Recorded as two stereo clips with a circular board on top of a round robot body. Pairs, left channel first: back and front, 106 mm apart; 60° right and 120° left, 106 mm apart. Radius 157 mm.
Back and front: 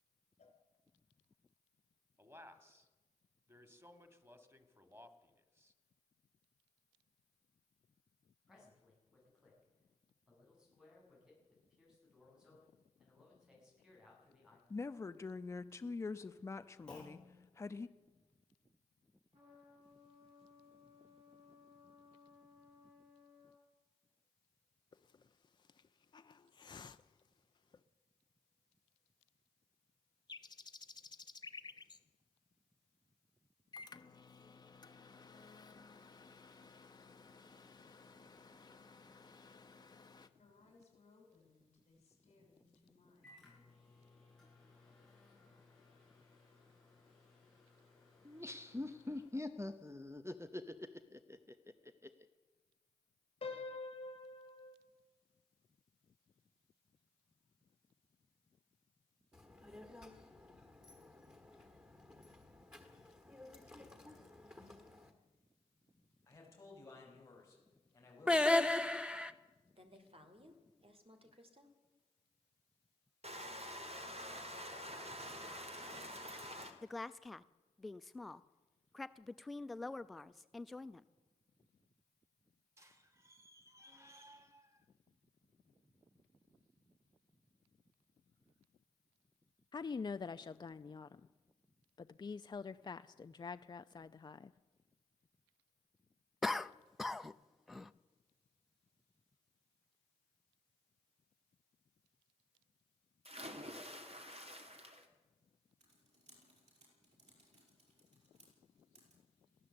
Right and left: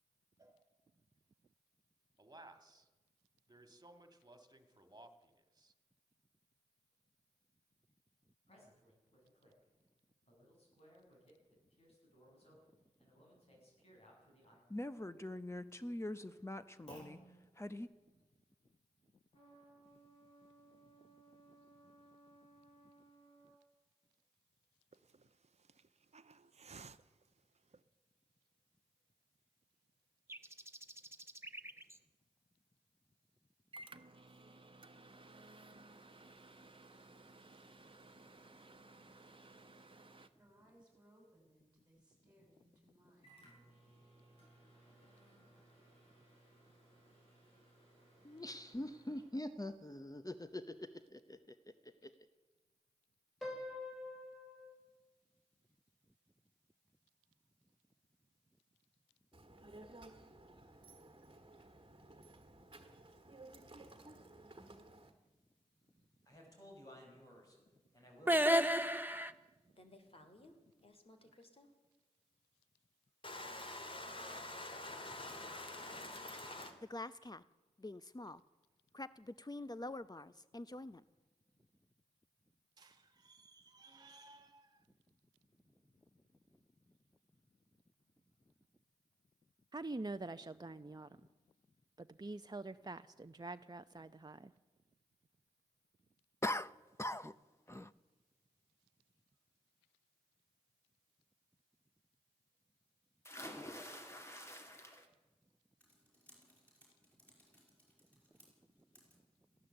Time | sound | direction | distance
0.4 | a cowbell | straight behind | 4 m
2.2 | a man speaking | 65° left | 1.9 m
8.5 | a man speaking | 85° right | 8 m
14.7 | a woman speaking | 120° right | 0.8 m
16.9 | a clunk | 100° right | 6 m
19.3 | a trumpet | 35° right | 8.5 m
24.9 | a hiss | 130° left | 0.7 m
30.3 | a bird | 175° left | 1.2 m
33.7 | a microwave | 140° left | 1.2 m
40.4 | a woman speaking | 160° right | 6.5 m
43.2 | a microwave | 95° right | 8.5 m
48.2 | laughter | 45° right | 1.1 m
53.4 | a piano | 150° right | 2.5 m
59.3 | a child speaking | 70° left | 1.5 m
66.3 | a man speaking | 120° right | 5.5 m
68.3 | singing | 70° left | 1.0 m
69.8 | a woman speaking | 30° right | 2.5 m
73.2 | crushing | 25° right | 1.8 m
76.8 | a woman speaking | 90° right | 0.6 m
82.8 | a squeak | 65° left | 0.7 m
89.7 | a woman speaking | 150° left | 0.6 m
96.4 | a cough | 85° right | 0.7 m
103.2 | a splash | straight ahead | 2 m
105.8 | typing on a keyboard | 15° left | 5.5 m